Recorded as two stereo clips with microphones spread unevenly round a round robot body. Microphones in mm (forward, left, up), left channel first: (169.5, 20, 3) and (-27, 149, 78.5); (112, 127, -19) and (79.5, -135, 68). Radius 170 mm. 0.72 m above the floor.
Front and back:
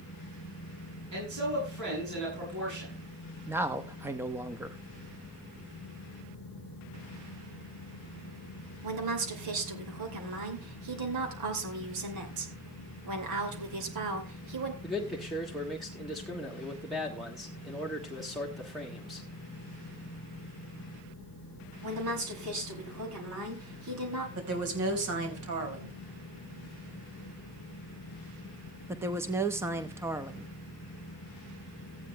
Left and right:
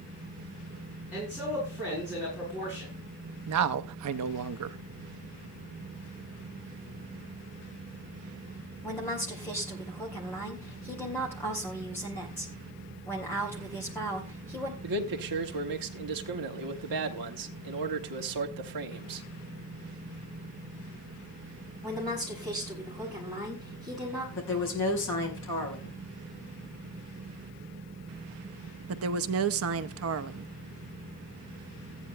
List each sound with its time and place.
1.1 s a man speaking: 165° left, 8 m
3.5 s a man speaking: 115° right, 0.7 m
8.8 s a woman speaking: 165° left, 3 m
14.8 s a man speaking: 115° right, 1.6 m
21.8 s a woman speaking: 170° left, 6.5 m
24.4 s a woman speaking: 135° left, 4.5 m
28.9 s a woman speaking: 110° right, 0.7 m